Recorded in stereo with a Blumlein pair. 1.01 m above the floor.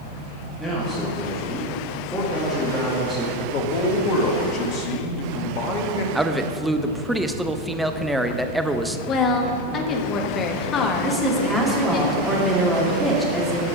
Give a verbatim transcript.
Now, the whole world should see combining. Out of it flew the prettiest little female canary that ever was. Well, I didn't work very hard. This is asphalt or mineral pitch, as in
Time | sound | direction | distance
0.6 | a man speaking | 5° left | 2 m
3.4 | a man speaking | 40° left | 1.4 m
6.2 | a man speaking | 5° right | 0.6 m
9.1 | a woman speaking | 30° left | 1.1 m
11.0 | a woman speaking | 10° right | 2.0 m